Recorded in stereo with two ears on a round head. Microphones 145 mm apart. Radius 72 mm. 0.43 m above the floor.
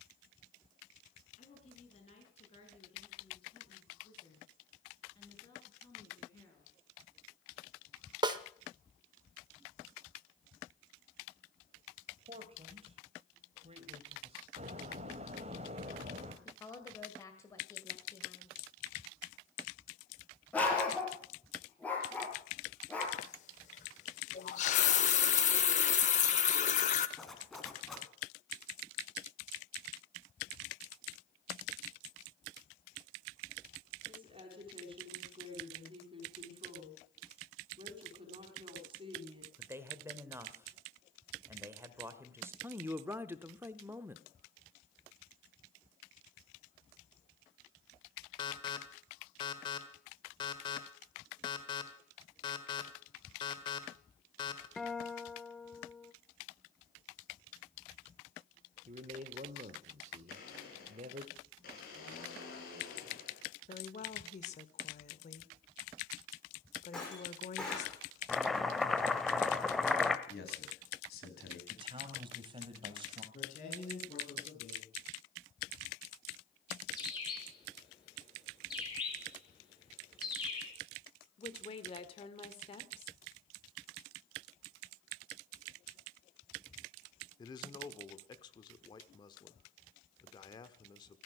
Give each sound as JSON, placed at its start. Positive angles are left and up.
{"t": 1.4, "sound": "a woman speaking", "side_deg": 45, "distance_m": 5.5}
{"t": 8.2, "sound": "a snare drum", "side_deg": -25, "distance_m": 0.8}
{"t": 12.2, "sound": "a man speaking", "side_deg": -35, "distance_m": 2.0}
{"t": 14.6, "sound": "a door slam", "side_deg": -40, "distance_m": 1.5}
{"t": 16.4, "sound": "a woman speaking", "side_deg": 20, "distance_m": 1.7}
{"t": 20.5, "sound": "a dog barking", "side_deg": 10, "distance_m": 3.5}
{"t": 23.2, "sound": "a running tap", "side_deg": 45, "distance_m": 0.9}
{"t": 27.2, "sound": "a zipper", "side_deg": 0, "distance_m": 2.5}
{"t": 34.1, "sound": "a woman speaking", "side_deg": -35, "distance_m": 4.0}
{"t": 39.6, "sound": "a man speaking", "side_deg": -15, "distance_m": 1.7}
{"t": 42.6, "sound": "a man speaking", "side_deg": -15, "distance_m": 0.8}
{"t": 48.4, "sound": "an alarm", "side_deg": 30, "distance_m": 1.7}
{"t": 54.8, "sound": "a guitar", "side_deg": 0, "distance_m": 0.6}
{"t": 58.9, "sound": "a man speaking", "side_deg": -45, "distance_m": 1.3}
{"t": 60.3, "sound": "a blender", "side_deg": 60, "distance_m": 7.0}
{"t": 63.7, "sound": "a woman speaking", "side_deg": 45, "distance_m": 1.3}
{"t": 66.9, "sound": "breaking glass", "side_deg": 5, "distance_m": 7.0}
{"t": 68.3, "sound": "chopping", "side_deg": 0, "distance_m": 0.9}
{"t": 70.3, "sound": "a man speaking", "side_deg": 65, "distance_m": 3.5}
{"t": 71.7, "sound": "a man speaking", "side_deg": -30, "distance_m": 3.0}
{"t": 73.3, "sound": "a man speaking", "side_deg": 50, "distance_m": 6.5}
{"t": 76.9, "sound": "a bird", "side_deg": 25, "distance_m": 5.5}
{"t": 81.4, "sound": "a woman speaking", "side_deg": 35, "distance_m": 1.6}
{"t": 87.4, "sound": "a man speaking", "side_deg": 25, "distance_m": 1.1}